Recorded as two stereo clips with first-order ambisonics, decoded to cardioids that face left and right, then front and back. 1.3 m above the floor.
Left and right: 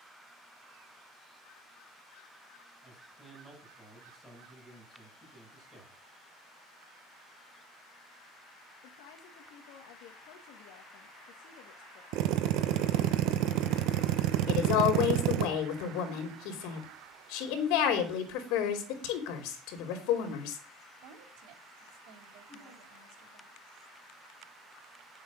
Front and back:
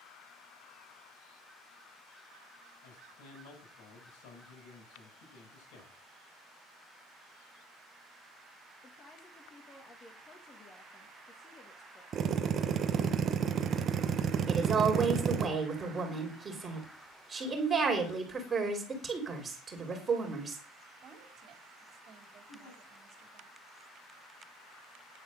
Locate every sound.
2.8 s a man speaking: 5° left, 7 m
8.8 s a woman speaking: 70° left, 1.9 m
12.1 s a drill: 120° right, 1.0 m
14.5 s a woman speaking: 110° left, 3 m
21.0 s a woman speaking: 120° right, 4 m
22.5 s a giggle: straight ahead, 7.5 m